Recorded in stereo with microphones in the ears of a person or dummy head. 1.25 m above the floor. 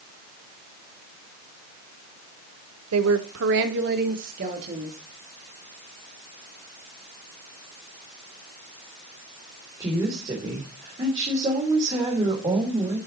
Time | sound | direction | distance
2.9 | a woman speaking | 75° right (ahead or behind) | 0.9 m
9.8 | a woman speaking | 25° right (ahead or behind) | 3 m